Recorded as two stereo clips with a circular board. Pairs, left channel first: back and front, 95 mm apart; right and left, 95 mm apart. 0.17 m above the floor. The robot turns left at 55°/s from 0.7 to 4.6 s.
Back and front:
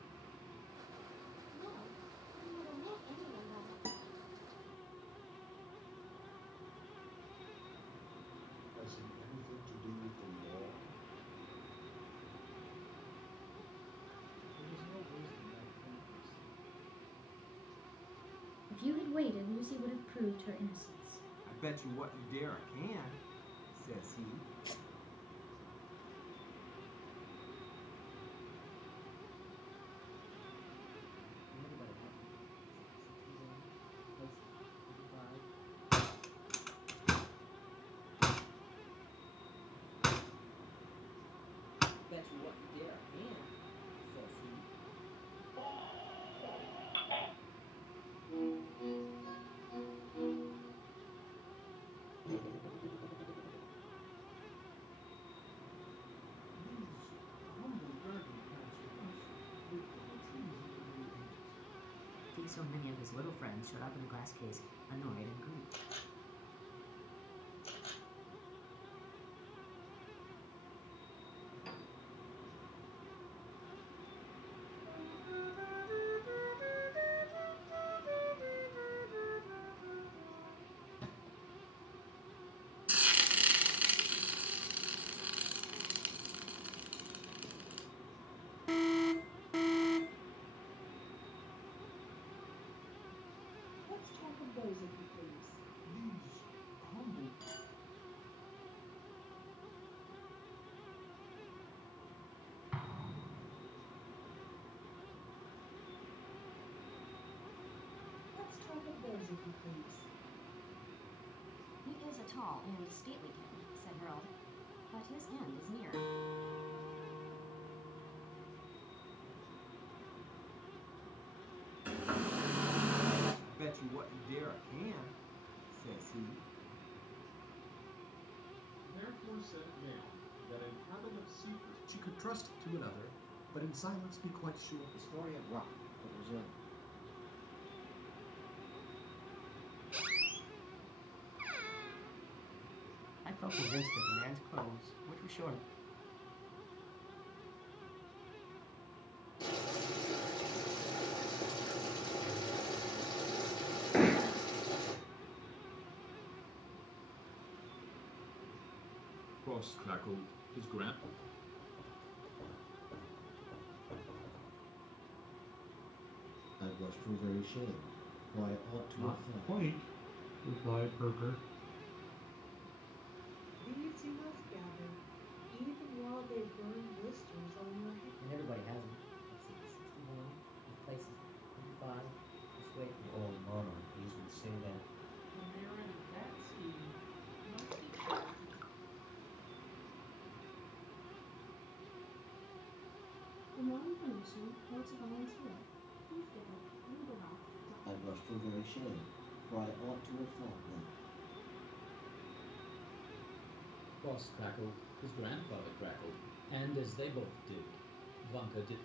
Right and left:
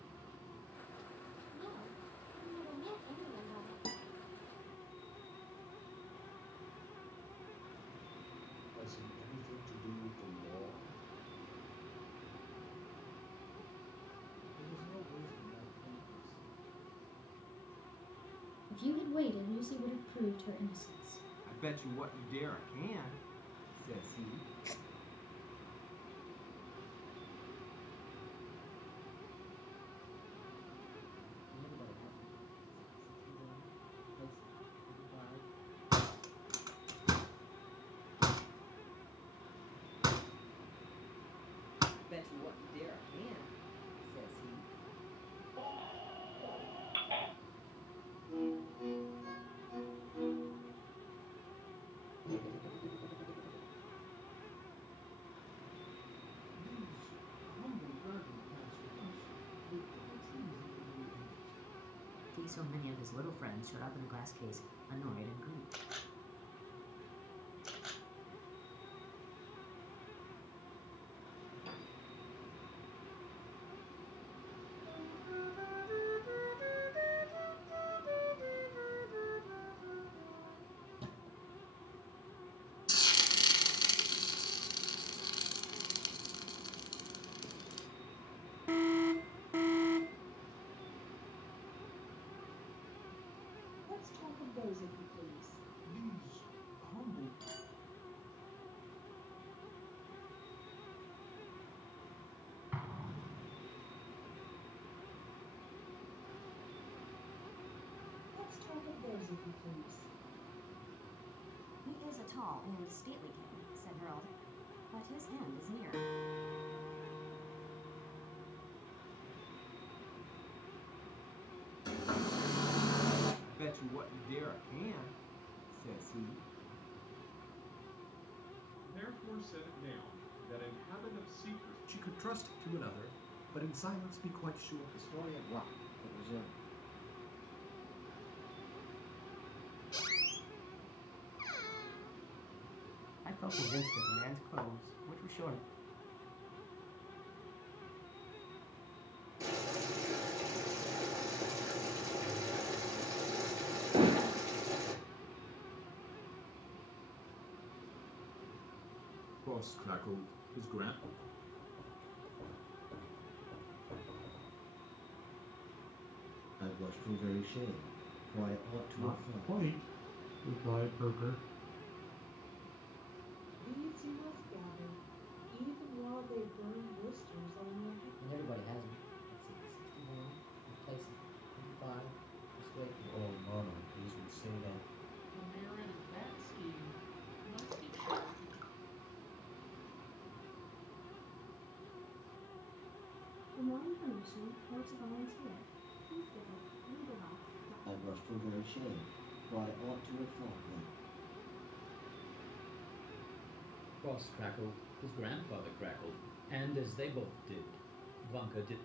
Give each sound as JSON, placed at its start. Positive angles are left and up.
{"t": 1.5, "sound": "a woman speaking", "azimuth_deg": 125, "distance_m": 4.0}
{"t": 3.9, "sound": "a guitar", "azimuth_deg": -65, "distance_m": 1.4}
{"t": 8.8, "sound": "a man speaking", "azimuth_deg": -35, "distance_m": 4.0}
{"t": 14.6, "sound": "a man speaking", "azimuth_deg": -25, "distance_m": 3.0}
{"t": 18.7, "sound": "a woman speaking", "azimuth_deg": -70, "distance_m": 2.0}
{"t": 21.5, "sound": "a man speaking", "azimuth_deg": -140, "distance_m": 1.3}
{"t": 24.6, "sound": "tearing paper", "azimuth_deg": -145, "distance_m": 0.6}
{"t": 31.5, "sound": "a man speaking", "azimuth_deg": -125, "distance_m": 2.0}
{"t": 35.9, "sound": "a door slam", "azimuth_deg": 95, "distance_m": 0.9}
{"t": 42.0, "sound": "a man speaking", "azimuth_deg": 175, "distance_m": 3.0}
{"t": 45.6, "sound": "a baby crying", "azimuth_deg": 140, "distance_m": 2.5}
{"t": 48.3, "sound": "a violin", "azimuth_deg": 145, "distance_m": 4.0}
{"t": 52.2, "sound": "cutlery clinking", "azimuth_deg": -130, "distance_m": 2.5}
{"t": 56.6, "sound": "a man speaking", "azimuth_deg": 110, "distance_m": 1.9}
{"t": 62.3, "sound": "a man speaking", "azimuth_deg": 135, "distance_m": 1.3}
{"t": 65.7, "sound": "a camera shutter", "azimuth_deg": 175, "distance_m": 4.5}
{"t": 71.7, "sound": "a piano", "azimuth_deg": 100, "distance_m": 3.0}
{"t": 74.9, "sound": "a flute", "azimuth_deg": 45, "distance_m": 0.8}
{"t": 81.0, "sound": "a thud", "azimuth_deg": 105, "distance_m": 1.9}
{"t": 82.9, "sound": "frying", "azimuth_deg": -70, "distance_m": 1.0}
{"t": 88.7, "sound": "an alarm", "azimuth_deg": 95, "distance_m": 0.8}
{"t": 93.9, "sound": "a woman speaking", "azimuth_deg": 150, "distance_m": 4.0}
{"t": 95.9, "sound": "a man speaking", "azimuth_deg": -160, "distance_m": 1.7}
{"t": 97.4, "sound": "a clink", "azimuth_deg": 135, "distance_m": 4.0}
{"t": 102.7, "sound": "an explosion", "azimuth_deg": 60, "distance_m": 1.3}
{"t": 108.3, "sound": "a woman speaking", "azimuth_deg": 110, "distance_m": 3.5}
{"t": 111.8, "sound": "a woman speaking", "azimuth_deg": 120, "distance_m": 1.2}
{"t": 115.9, "sound": "a guitar", "azimuth_deg": -15, "distance_m": 2.5}
{"t": 121.8, "sound": "a hair dryer", "azimuth_deg": -65, "distance_m": 1.6}
{"t": 123.4, "sound": "a man speaking", "azimuth_deg": -40, "distance_m": 1.1}
{"t": 128.9, "sound": "a man speaking", "azimuth_deg": -10, "distance_m": 2.5}
{"t": 131.9, "sound": "a man speaking", "azimuth_deg": -145, "distance_m": 1.6}
{"t": 134.9, "sound": "a man speaking", "azimuth_deg": -75, "distance_m": 4.0}
{"t": 139.9, "sound": "a squeak", "azimuth_deg": -65, "distance_m": 0.5}
{"t": 143.2, "sound": "a man speaking", "azimuth_deg": -95, "distance_m": 1.0}
{"t": 144.6, "sound": "a thud", "azimuth_deg": 150, "distance_m": 4.0}
{"t": 149.4, "sound": "boiling", "azimuth_deg": 145, "distance_m": 4.0}
{"t": 153.9, "sound": "hammering", "azimuth_deg": 95, "distance_m": 0.8}
{"t": 159.5, "sound": "a man speaking", "azimuth_deg": 75, "distance_m": 1.8}
{"t": 161.0, "sound": "a rattle", "azimuth_deg": 120, "distance_m": 4.0}
{"t": 166.6, "sound": "a man speaking", "azimuth_deg": 155, "distance_m": 3.0}
{"t": 169.0, "sound": "a man speaking", "azimuth_deg": 110, "distance_m": 1.8}
{"t": 173.6, "sound": "a woman speaking", "azimuth_deg": 95, "distance_m": 2.5}
{"t": 178.2, "sound": "a man speaking", "azimuth_deg": -60, "distance_m": 3.0}
{"t": 183.0, "sound": "a man speaking", "azimuth_deg": -80, "distance_m": 5.0}
{"t": 185.3, "sound": "a woman speaking", "azimuth_deg": -30, "distance_m": 1.1}
{"t": 187.6, "sound": "a splash", "azimuth_deg": 70, "distance_m": 1.3}
{"t": 193.6, "sound": "a woman speaking", "azimuth_deg": 160, "distance_m": 2.0}
{"t": 197.8, "sound": "a man speaking", "azimuth_deg": 120, "distance_m": 4.0}
{"t": 204.0, "sound": "a man speaking", "azimuth_deg": 165, "distance_m": 3.0}